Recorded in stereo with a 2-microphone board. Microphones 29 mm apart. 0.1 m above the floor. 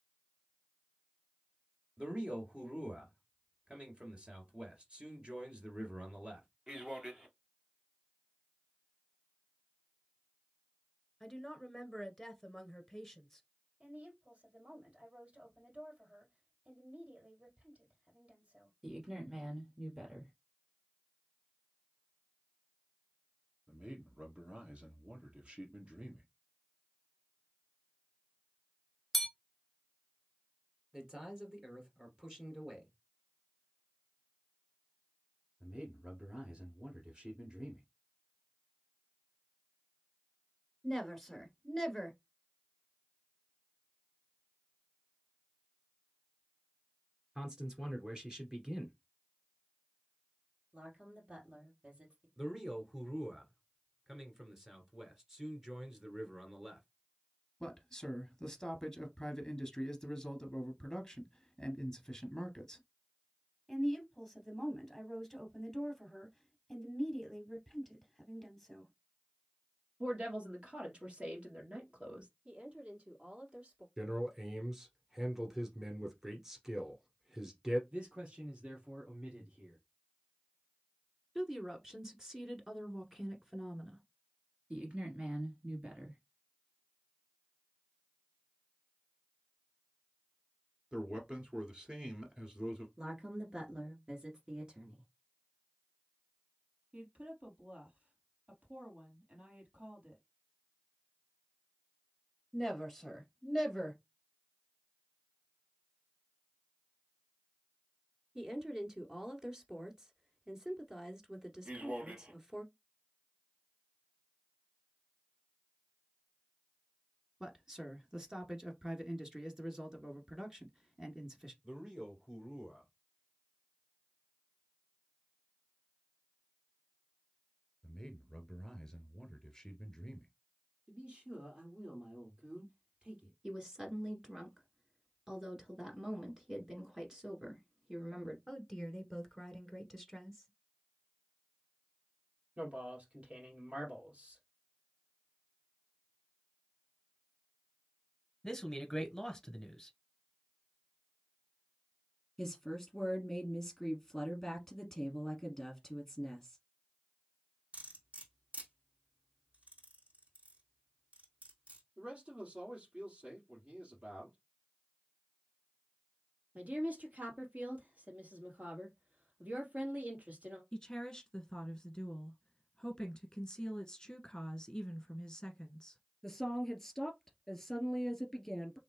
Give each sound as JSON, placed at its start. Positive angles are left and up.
{"t": 2.0, "sound": "a man speaking", "side_deg": -35, "distance_m": 2.5}
{"t": 6.7, "sound": "a man speaking", "side_deg": -25, "distance_m": 1.4}
{"t": 11.2, "sound": "a woman speaking", "side_deg": 5, "distance_m": 1.2}
{"t": 13.8, "sound": "a woman speaking", "side_deg": -45, "distance_m": 3.0}
{"t": 18.8, "sound": "a woman speaking", "side_deg": -15, "distance_m": 2.0}
{"t": 23.7, "sound": "a man speaking", "side_deg": -40, "distance_m": 2.0}
{"t": 29.1, "sound": "a bell", "side_deg": 5, "distance_m": 0.7}
{"t": 30.9, "sound": "a man speaking", "side_deg": -20, "distance_m": 2.5}
{"t": 35.6, "sound": "a man speaking", "side_deg": -35, "distance_m": 1.9}
{"t": 40.8, "sound": "a woman speaking", "side_deg": 0, "distance_m": 1.3}
{"t": 47.4, "sound": "a man speaking", "side_deg": -25, "distance_m": 1.8}
{"t": 50.7, "sound": "a woman speaking", "side_deg": -45, "distance_m": 3.0}
{"t": 52.4, "sound": "a man speaking", "side_deg": -15, "distance_m": 1.7}
{"t": 57.6, "sound": "a man speaking", "side_deg": 10, "distance_m": 1.4}
{"t": 63.7, "sound": "a woman speaking", "side_deg": 0, "distance_m": 2.5}
{"t": 70.0, "sound": "a woman speaking", "side_deg": -40, "distance_m": 2.5}
{"t": 72.5, "sound": "a woman speaking", "side_deg": -40, "distance_m": 2.5}
{"t": 74.0, "sound": "a man speaking", "side_deg": -15, "distance_m": 1.4}
{"t": 77.9, "sound": "a man speaking", "side_deg": -35, "distance_m": 1.9}
{"t": 81.3, "sound": "a woman speaking", "side_deg": -15, "distance_m": 1.1}
{"t": 84.7, "sound": "a woman speaking", "side_deg": -40, "distance_m": 1.8}
{"t": 90.9, "sound": "a man speaking", "side_deg": -30, "distance_m": 1.8}
{"t": 93.0, "sound": "a woman speaking", "side_deg": -30, "distance_m": 1.7}
{"t": 96.9, "sound": "a woman speaking", "side_deg": -50, "distance_m": 2.5}
{"t": 102.5, "sound": "a woman speaking", "side_deg": -5, "distance_m": 1.8}
{"t": 108.3, "sound": "a woman speaking", "side_deg": -20, "distance_m": 1.4}
{"t": 111.7, "sound": "a man speaking", "side_deg": -55, "distance_m": 3.0}
{"t": 117.4, "sound": "a man speaking", "side_deg": -20, "distance_m": 1.2}
{"t": 121.6, "sound": "a man speaking", "side_deg": -25, "distance_m": 2.5}
{"t": 127.8, "sound": "a man speaking", "side_deg": 15, "distance_m": 1.9}
{"t": 130.9, "sound": "a man speaking", "side_deg": -40, "distance_m": 3.0}
{"t": 133.4, "sound": "a woman speaking", "side_deg": -20, "distance_m": 1.8}
{"t": 138.5, "sound": "a woman speaking", "side_deg": -5, "distance_m": 1.1}
{"t": 142.6, "sound": "a man speaking", "side_deg": -40, "distance_m": 3.0}
{"t": 148.4, "sound": "a man speaking", "side_deg": 15, "distance_m": 1.1}
{"t": 152.4, "sound": "a woman speaking", "side_deg": 5, "distance_m": 2.0}
{"t": 157.7, "sound": "cutlery clinking", "side_deg": -50, "distance_m": 2.5}
{"t": 162.0, "sound": "a man speaking", "side_deg": -40, "distance_m": 3.0}
{"t": 166.6, "sound": "a woman speaking", "side_deg": -60, "distance_m": 2.5}
{"t": 170.7, "sound": "a woman speaking", "side_deg": 25, "distance_m": 1.2}
{"t": 176.2, "sound": "a woman speaking", "side_deg": 10, "distance_m": 2.5}